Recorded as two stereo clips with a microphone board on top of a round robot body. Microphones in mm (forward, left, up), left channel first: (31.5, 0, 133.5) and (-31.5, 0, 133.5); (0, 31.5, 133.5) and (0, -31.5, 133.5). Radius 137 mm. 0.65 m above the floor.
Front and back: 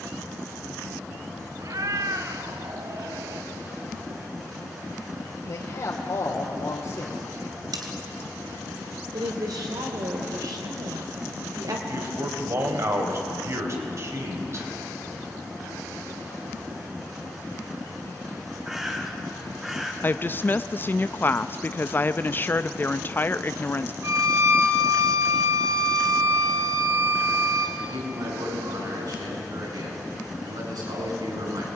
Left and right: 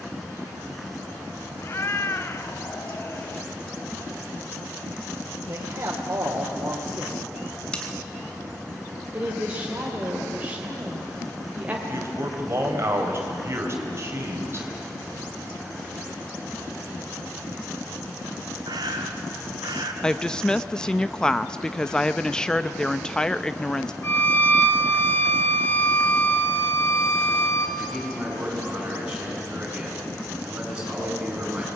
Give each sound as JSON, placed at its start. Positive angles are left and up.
{"t": 1.6, "sound": "a cat meowing", "azimuth_deg": 140, "distance_m": 0.9}
{"t": 5.5, "sound": "a man speaking", "azimuth_deg": -35, "distance_m": 3.5}
{"t": 7.7, "sound": "cutlery clinking", "azimuth_deg": 165, "distance_m": 2.5}
{"t": 9.1, "sound": "a woman speaking", "azimuth_deg": -155, "distance_m": 2.5}
{"t": 11.9, "sound": "a man speaking", "azimuth_deg": -140, "distance_m": 4.0}
{"t": 18.7, "sound": "a bird", "azimuth_deg": -100, "distance_m": 2.5}
{"t": 20.0, "sound": "a woman speaking", "azimuth_deg": 20, "distance_m": 0.7}
{"t": 24.0, "sound": "a violin", "azimuth_deg": 140, "distance_m": 2.5}
{"t": 27.8, "sound": "a man speaking", "azimuth_deg": -165, "distance_m": 8.5}